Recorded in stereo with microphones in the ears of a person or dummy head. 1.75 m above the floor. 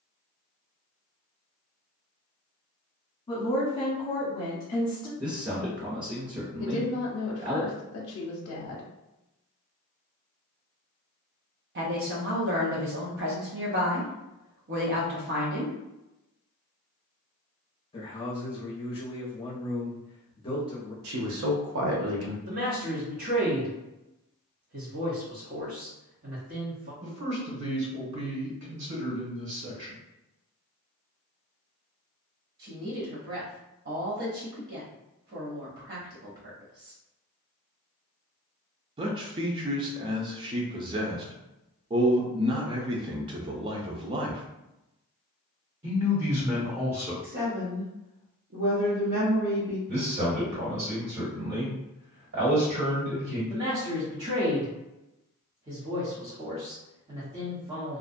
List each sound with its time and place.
3.3 s a woman speaking: 20° left (ahead or behind), 1.0 m
5.2 s a man speaking: 50° right (ahead or behind), 1.5 m
6.6 s a woman speaking: 70° left (ahead or behind), 0.6 m
11.8 s a woman speaking: 55° right (ahead or behind), 0.9 m
17.9 s a man speaking: 20° left (ahead or behind), 0.7 m
21.0 s a man speaking: 80° right, 0.6 m
22.5 s a man speaking: 50° right (ahead or behind), 1.0 m
27.0 s a man speaking: 70° right (ahead or behind), 1.4 m
32.6 s a woman speaking: 50° right (ahead or behind), 0.9 m
39.0 s a man speaking: 25° right (ahead or behind), 0.5 m
45.8 s a man speaking: 15° right (ahead or behind), 1.0 m
47.2 s a woman speaking: 55° right (ahead or behind), 0.8 m
49.9 s a man speaking: 60° right (ahead or behind), 1.7 m
53.5 s a man speaking: 20° right (ahead or behind), 0.9 m